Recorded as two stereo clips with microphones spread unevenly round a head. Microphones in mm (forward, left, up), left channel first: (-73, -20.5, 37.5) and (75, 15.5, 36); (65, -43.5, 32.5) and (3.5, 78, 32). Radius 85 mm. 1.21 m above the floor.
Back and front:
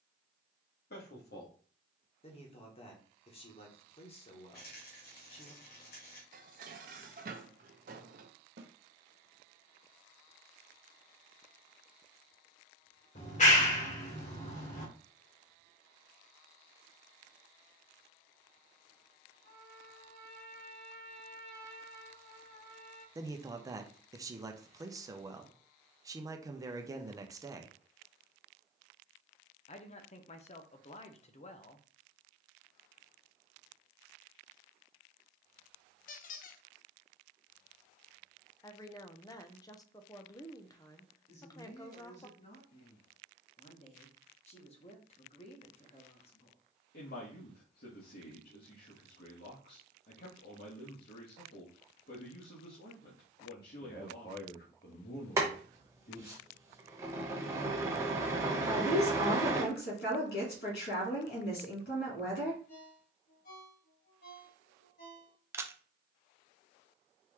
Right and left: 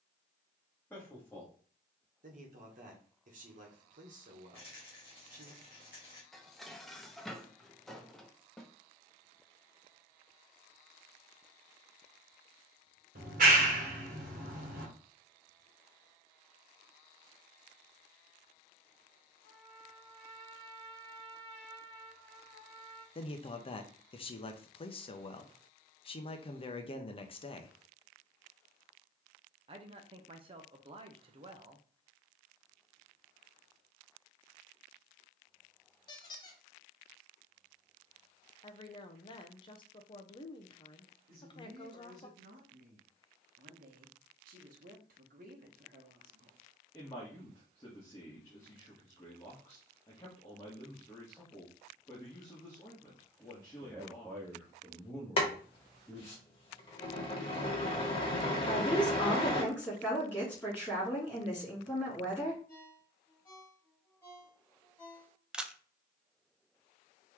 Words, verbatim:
Special fault. Then he thought that, if she liked the place so well, she had... Then he thought that, if she liked the place so well, she might come there again the next day. I do not think myself obliged to dwell. Every now and then, just before blooming time, is a plant goes off. Is it not me? One day, she was whipped to a grievance for her lost bowl. In my youth, said the sage as he shook his grey locks, I kept all my limbs very supple by the use of this ointment, one shilling the bottle. For the moonlight is... Are these all the thanks a fellow gets for traveling in this inclement weather?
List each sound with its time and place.
0.9 s a man speaking: 145° right, 1.8 m
2.2 s a man speaking: 140° left, 1.5 m
4.5 s a rattle: 140° right, 2 m
6.3 s dishes clattering: 25° left, 0.6 m
8.6 s a snare drum: 25° left, 0.7 m
13.2 s a clap: 150° left, 1.7 m
19.4 s a trumpet: 140° right, 1.9 m
23.1 s a man speaking: 45° right, 0.8 m
29.7 s a man speaking: 160° left, 0.8 m
36.1 s a squeak: 130° right, 0.6 m
38.6 s a woman speaking: 105° right, 0.7 m
41.3 s a man speaking: 145° left, 2 m
43.6 s a woman speaking: 145° left, 1.2 m
46.9 s a man speaking: 135° right, 1.4 m
53.8 s a man speaking: 140° right, 1.6 m
55.4 s boiling: 50° right, 1.1 m
58.6 s a woman speaking: 145° right, 3 m
62.7 s a ringtone: 140° right, 2.5 m
65.5 s a camera shutter: 45° left, 0.6 m